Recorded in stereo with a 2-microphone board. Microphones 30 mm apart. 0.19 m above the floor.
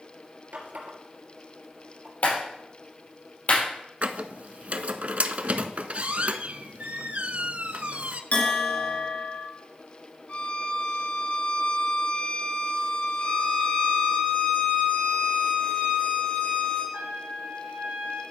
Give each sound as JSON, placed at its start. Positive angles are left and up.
{"t": 0.5, "sound": "a running tap", "side_deg": -60, "distance_m": 2.5}
{"t": 2.2, "sound": "a clap", "side_deg": 50, "distance_m": 4.5}
{"t": 4.0, "sound": "a squeak", "side_deg": -45, "distance_m": 0.6}
{"t": 8.3, "sound": "a bell", "side_deg": 55, "distance_m": 2.0}
{"t": 10.3, "sound": "a violin", "side_deg": 45, "distance_m": 1.4}
{"t": 13.2, "sound": "a violin", "side_deg": 75, "distance_m": 5.5}
{"t": 16.9, "sound": "a trumpet", "side_deg": -65, "distance_m": 2.5}